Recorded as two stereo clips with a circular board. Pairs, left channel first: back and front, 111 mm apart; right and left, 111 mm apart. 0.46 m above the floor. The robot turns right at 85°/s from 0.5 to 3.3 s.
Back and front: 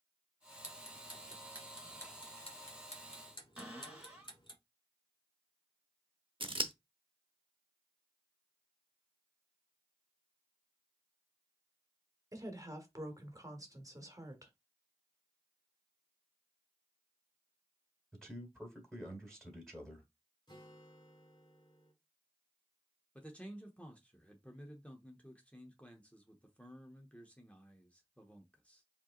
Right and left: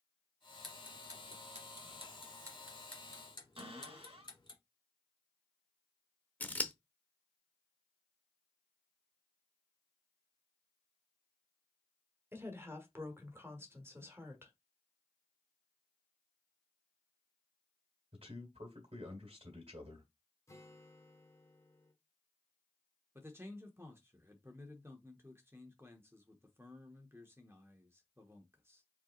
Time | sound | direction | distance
0.6 | ticking | straight ahead | 1.4 m
3.6 | a cupboard door | 80° left | 2 m
6.4 | scissors | 20° right | 0.7 m
12.3 | a woman speaking | 35° left | 1.3 m
18.1 | a man speaking | 95° left | 2.5 m
20.5 | a guitar | 145° right | 1.7 m
23.1 | a man speaking | 120° left | 0.8 m